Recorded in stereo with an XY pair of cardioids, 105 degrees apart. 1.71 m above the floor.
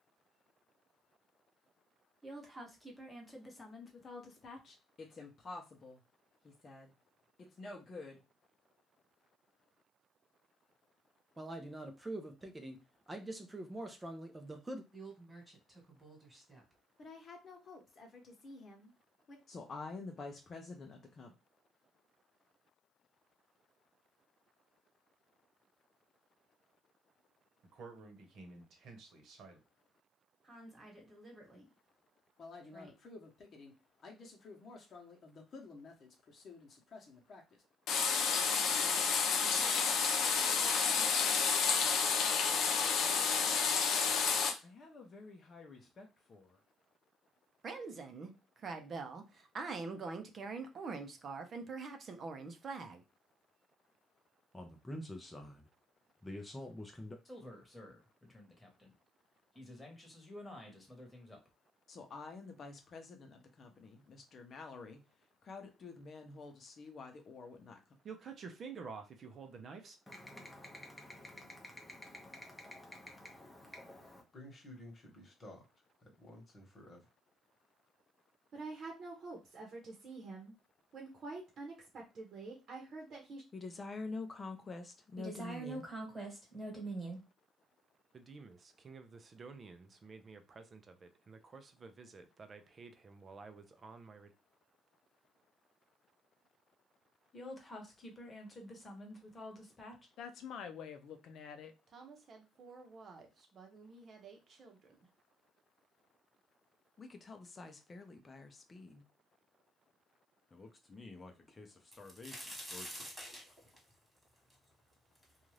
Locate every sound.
2.2 s a woman speaking: 25° right, 1.3 m; by 4.8 s 55° left, 1.0 m
5.0 s a woman speaking: 35° left, 0.7 m
11.4 s a man speaking: 20° right, 0.6 m
14.9 s a woman speaking: 15° right, 1.5 m
17.0 s a woman speaking: 40° left, 1.1 m
19.5 s a woman speaking: 35° left, 0.6 m
27.6 s a man speaking: 65° right, 1.0 m
30.4 s a woman speaking: 25° right, 1.4 m
32.4 s a man speaking: 40° left, 1.0 m
37.9 s frying: 65° left, 0.6 m
44.6 s a man speaking: 35° left, 0.6 m
47.6 s a woman speaking: 45° right, 0.6 m
54.5 s a man speaking: 10° left, 0.5 m
57.2 s a man speaking: 5° left, 1.2 m
61.9 s a woman speaking: 45° left, 0.8 m
68.0 s a man speaking: 50° right, 0.6 m
70.1 s typing on a keyboard: 5° left, 0.8 m
74.3 s a man speaking: 35° left, 1.2 m
78.5 s a woman speaking: 55° right, 0.9 m
83.5 s a woman speaking: 25° left, 0.6 m
85.2 s a woman speaking: 15° right, 1.5 m
88.1 s a man speaking: 35° right, 0.5 m
97.3 s a woman speaking: 25° left, 1.1 m
100.2 s a woman speaking: 70° left, 0.5 m
101.9 s a woman speaking: 50° right, 0.9 m
107.0 s a woman speaking: 30° left, 0.6 m
110.5 s a man speaking: 20° left, 0.7 m
111.9 s a crack: 5° right, 1.4 m